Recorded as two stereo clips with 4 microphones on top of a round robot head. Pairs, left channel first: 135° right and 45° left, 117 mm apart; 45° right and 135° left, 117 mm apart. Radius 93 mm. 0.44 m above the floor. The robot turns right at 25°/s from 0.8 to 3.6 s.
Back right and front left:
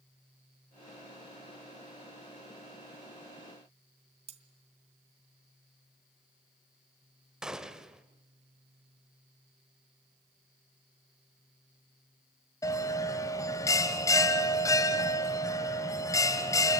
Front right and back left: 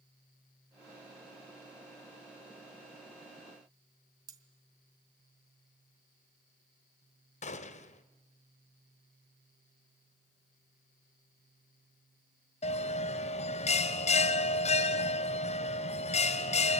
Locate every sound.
4.3 s cutlery clinking: 75° left, 2 m
7.4 s a gunshot: 40° right, 1.4 m
12.6 s a bell: 70° right, 1.5 m